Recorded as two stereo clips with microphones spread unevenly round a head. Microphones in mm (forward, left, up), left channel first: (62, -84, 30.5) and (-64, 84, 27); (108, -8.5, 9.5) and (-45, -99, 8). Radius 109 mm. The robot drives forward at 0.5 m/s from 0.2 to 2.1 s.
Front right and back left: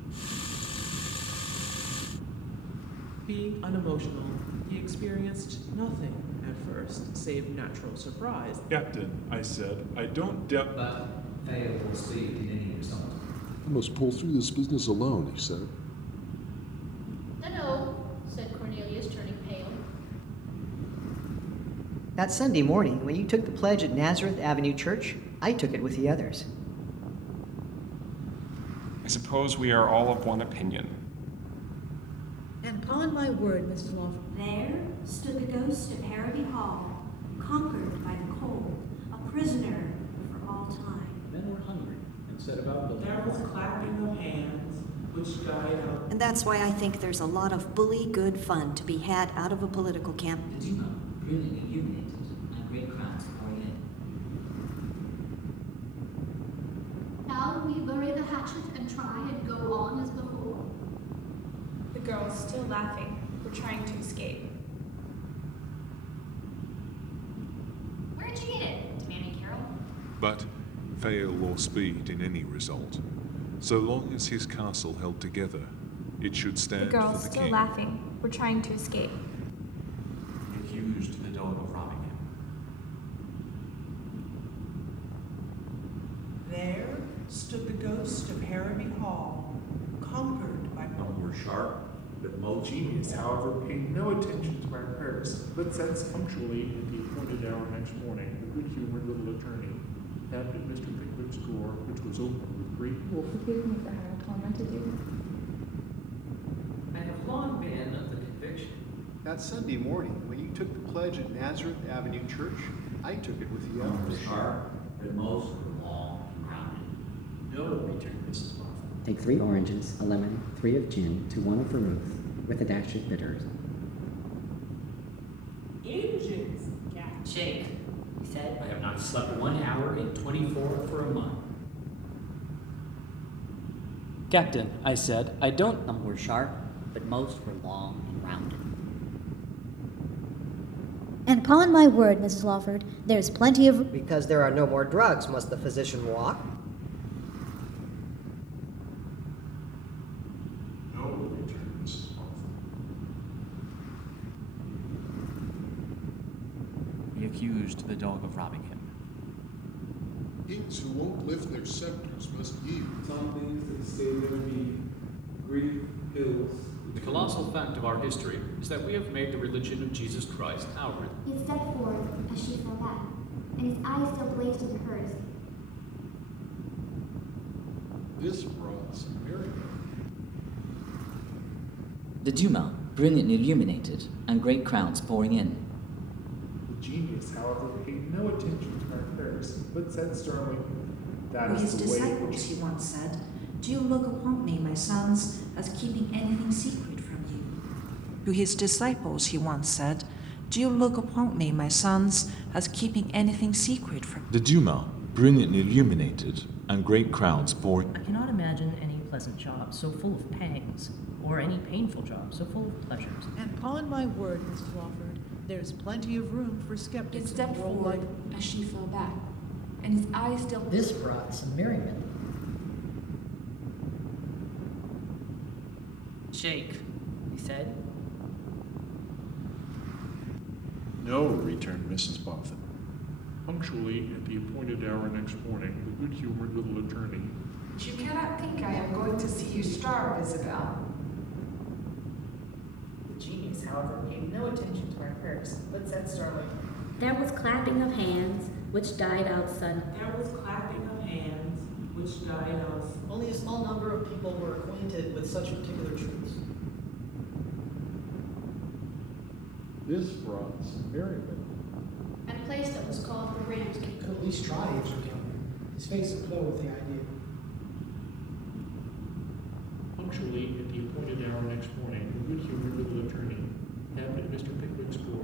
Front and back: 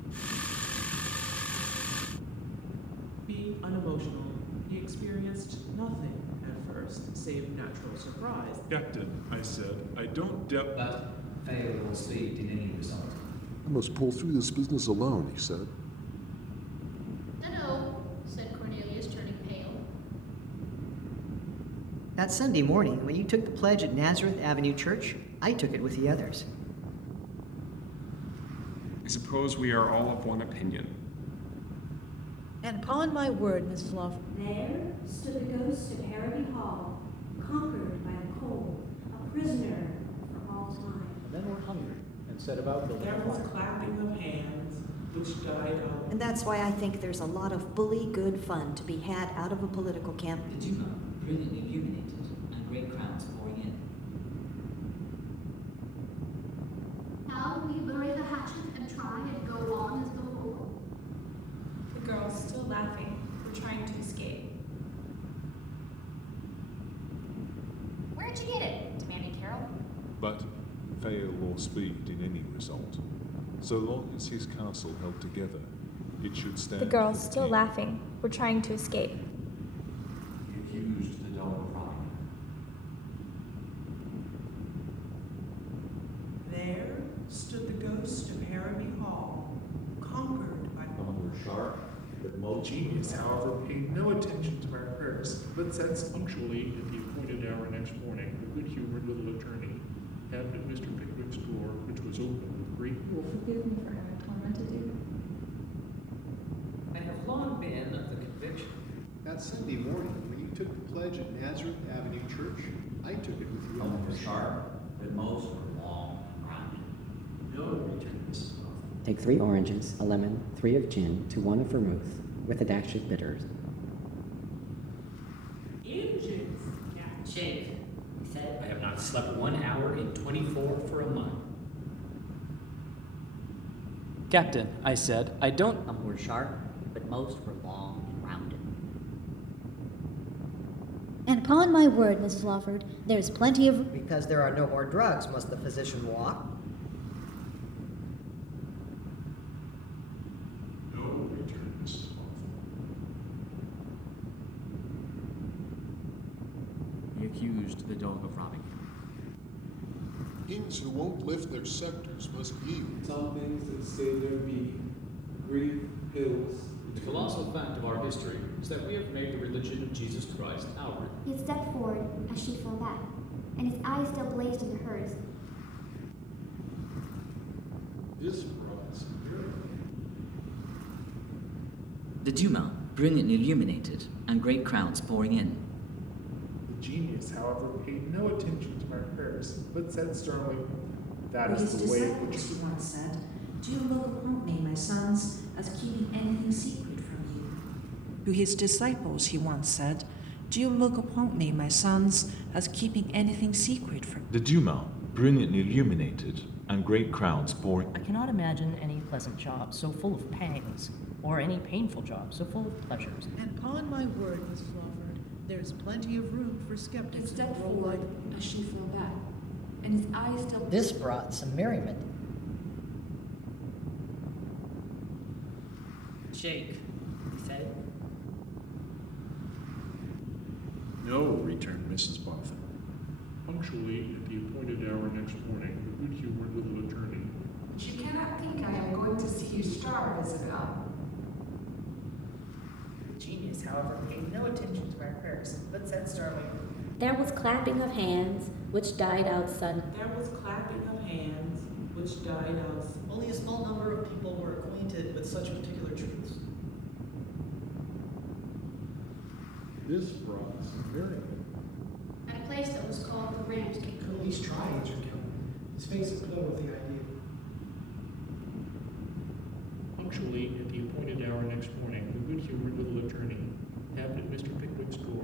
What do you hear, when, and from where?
3.3 s a woman speaking: 170° left, 1.3 m
8.7 s a man speaking: 175° right, 1.2 m
10.7 s a man speaking: 115° right, 4.5 m
13.7 s a man speaking: 90° right, 0.5 m
17.4 s a woman speaking: 150° right, 4.5 m
22.2 s a man speaking: 145° right, 0.7 m
29.1 s a man speaking: 70° left, 0.7 m
32.6 s a woman speaking: 65° right, 0.9 m
34.3 s a woman speaking: 110° left, 3 m
41.2 s a man speaking: 85° right, 1.3 m
43.0 s a woman speaking: 110° right, 9 m
46.1 s a woman speaking: 120° left, 1.0 m
50.5 s a man speaking: 100° right, 8 m
57.3 s a woman speaking: 170° left, 8 m
61.9 s a woman speaking: straight behind, 4.5 m
68.2 s a woman speaking: 80° right, 4 m
70.2 s a man speaking: 95° left, 0.5 m
76.8 s a woman speaking: 40° right, 0.6 m
80.5 s a man speaking: 130° left, 6 m
86.4 s a woman speaking: straight behind, 4 m
91.0 s a man speaking: 100° left, 2.5 m
92.5 s a man speaking: 135° right, 3 m
96.1 s a man speaking: 130° right, 2 m
103.0 s a woman speaking: 150° right, 2.0 m
106.9 s a man speaking: 110° right, 5 m
109.2 s a man speaking: 155° left, 2 m
113.8 s a man speaking: 90° right, 7 m
117.5 s a man speaking: 170° left, 8 m
119.0 s a man speaking: 100° right, 0.6 m
125.8 s a woman speaking: 170° right, 7 m
127.2 s a woman speaking: 160° left, 7.5 m
128.6 s a man speaking: 120° right, 4 m
134.3 s a man speaking: 105° right, 0.6 m
135.9 s a man speaking: 130° left, 0.7 m
141.3 s a woman speaking: straight behind, 0.5 m
143.9 s a man speaking: 75° left, 0.6 m
150.9 s a man speaking: 155° right, 7 m
157.2 s a man speaking: 75° left, 0.8 m
160.5 s a man speaking: 95° right, 1.8 m
163.0 s a man speaking: 105° right, 3 m
166.9 s a man speaking: 140° left, 3 m
171.3 s a woman speaking: 70° right, 2.5 m
178.2 s a man speaking: 170° left, 3 m
182.2 s a man speaking: 165° right, 0.9 m
186.7 s a man speaking: 110° right, 1.5 m
191.5 s a woman speaking: 165° left, 1.9 m
198.3 s a woman speaking: 140° right, 0.6 m
204.3 s a man speaking: 105° left, 0.5 m
207.9 s a woman speaking: 25° right, 0.6 m
213.4 s a woman speaking: 145° right, 1.0 m
217.1 s a woman speaking: 170° left, 2 m
220.7 s a man speaking: 60° right, 1.2 m
226.3 s a woman speaking: 155° left, 1.4 m
231.0 s a man speaking: 140° right, 1.6 m
233.5 s a man speaking: 155° left, 1.9 m
237.7 s a woman speaking: straight behind, 8 m
243.1 s a man speaking: 120° right, 4.5 m
247.0 s a woman speaking: 90° right, 1.1 m
249.9 s a woman speaking: 95° right, 9 m
253.1 s a man speaking: 150° right, 4.5 m
259.9 s a man speaking: 150° right, 1.4 m
262.3 s a woman speaking: 140° right, 6 m
264.0 s a man speaking: 165° right, 4 m
270.0 s a man speaking: 115° right, 2.5 m